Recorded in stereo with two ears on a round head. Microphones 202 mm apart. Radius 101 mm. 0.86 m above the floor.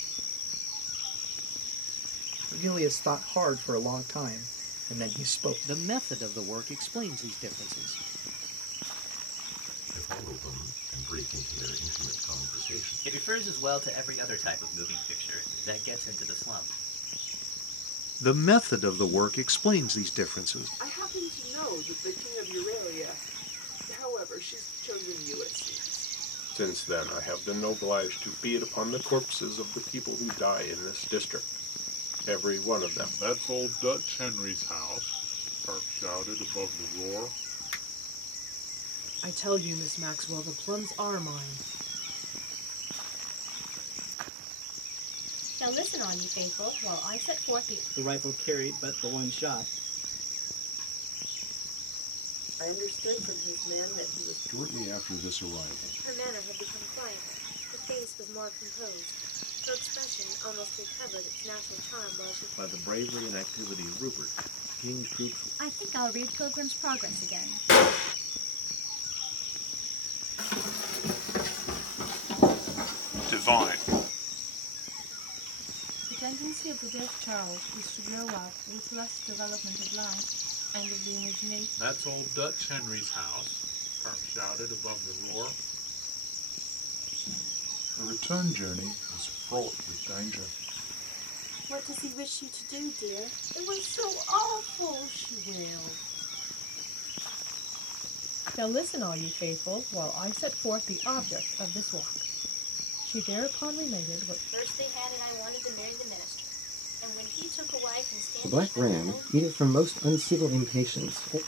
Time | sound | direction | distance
2.5 | a man speaking | 40° right (ahead or behind) | 1.0 m
5.6 | a man speaking | 30° right (ahead or behind) | 0.6 m
9.9 | a man speaking | 45° left (ahead or behind) | 3.5 m
13.1 | a man speaking | 70° left (ahead or behind) | 1.7 m
18.2 | a man speaking | 55° left (ahead or behind) | 0.6 m
20.8 | a woman speaking | 45° left (ahead or behind) | 3 m
26.6 | a man speaking | 45° left (ahead or behind) | 1.8 m
33.2 | a man speaking | 5° left (ahead or behind) | 1.3 m
37.7 | a finger snap | 30° left (ahead or behind) | 2.5 m
39.2 | a woman speaking | 25° right (ahead or behind) | 1.0 m
45.6 | a woman speaking | 65° left (ahead or behind) | 1.8 m
48.0 | a man speaking | 45° right (ahead or behind) | 1.2 m
52.6 | a woman speaking | 50° left (ahead or behind) | 3 m
54.5 | a man speaking | 30° left (ahead or behind) | 0.8 m
56.0 | a woman speaking | 65° left (ahead or behind) | 3.5 m
62.6 | a man speaking | 50° left (ahead or behind) | 1.0 m
65.6 | a woman speaking | 45° right (ahead or behind) | 0.8 m
67.7 | a gunshot | 60° left (ahead or behind) | 0.8 m
70.4 | running footsteps | 50° left (ahead or behind) | 2 m
73.3 | a man speaking | 15° left (ahead or behind) | 0.6 m
76.1 | a woman speaking | 45° right (ahead or behind) | 0.9 m
81.8 | a man speaking | 65° left (ahead or behind) | 2.5 m
88.0 | a man speaking | 20° right (ahead or behind) | 1.6 m
91.7 | a woman speaking | 50° left (ahead or behind) | 3 m
93.5 | a woman speaking | 60° left (ahead or behind) | 1.8 m
98.6 | a woman speaking | 15° left (ahead or behind) | 0.8 m
104.5 | a woman speaking | 55° left (ahead or behind) | 3.5 m
108.4 | a man speaking | 15° right (ahead or behind) | 0.7 m